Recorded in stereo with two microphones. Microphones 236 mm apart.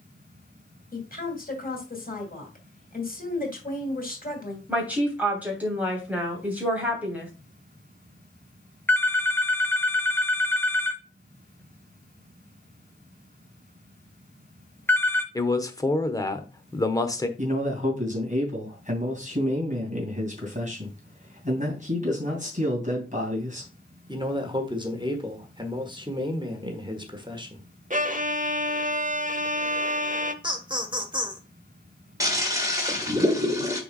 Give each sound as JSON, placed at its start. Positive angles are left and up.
{"t": 0.9, "sound": "a woman speaking", "side_deg": 40, "distance_m": 2.5}
{"t": 4.7, "sound": "a woman speaking", "side_deg": -5, "distance_m": 3.0}
{"t": 8.9, "sound": "a phone ringing", "side_deg": 10, "distance_m": 0.8}
{"t": 15.3, "sound": "a man speaking", "side_deg": 15, "distance_m": 0.8}
{"t": 17.4, "sound": "a man speaking", "side_deg": -35, "distance_m": 2.5}
{"t": 24.1, "sound": "a man speaking", "side_deg": -20, "distance_m": 1.4}
{"t": 27.9, "sound": "a violin", "side_deg": -35, "distance_m": 0.6}
{"t": 30.4, "sound": "laughter", "side_deg": -20, "distance_m": 1.4}
{"t": 32.2, "sound": "a toilet flushing", "side_deg": -15, "distance_m": 1.4}